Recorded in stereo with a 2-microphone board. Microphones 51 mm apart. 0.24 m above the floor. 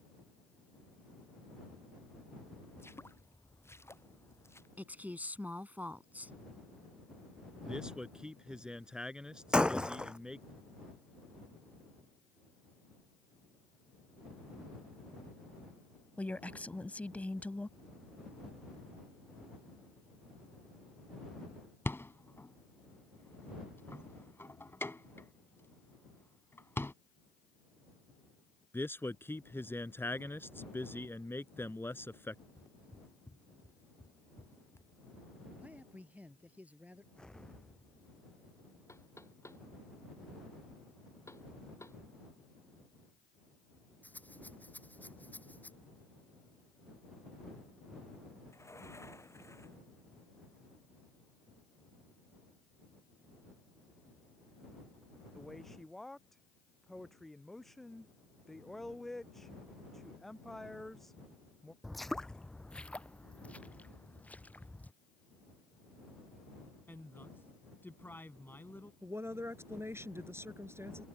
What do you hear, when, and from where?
2.7 s footsteps: 55° left (ahead or behind); by 4.7 s 65° left (ahead or behind)
4.8 s a woman speaking: 35° right (ahead or behind)
7.7 s a man speaking: 15° right (ahead or behind)
9.5 s breaking glass: 20° right (ahead or behind)
16.2 s a woman speaking: 30° left (ahead or behind)
21.9 s a rattle: 55° left (ahead or behind)
28.7 s a man speaking: 50° left (ahead or behind)
32.6 s footsteps: 80° left; by 35.3 s 60° left (ahead or behind)
35.6 s a man speaking: 30° right (ahead or behind)
37.2 s an explosion: 15° left (ahead or behind)
38.9 s knocking: 70° left (ahead or behind)
44.0 s a rattle: 35° left (ahead or behind)
48.5 s a sliding door: 75° left (ahead or behind)
55.3 s a woman speaking: 5° left (ahead or behind)
61.8 s footsteps: 5° right (ahead or behind); by 64.9 s 30° left (ahead or behind)
66.9 s a woman speaking: 45° left (ahead or behind)
69.0 s a woman speaking: 60° right (ahead or behind)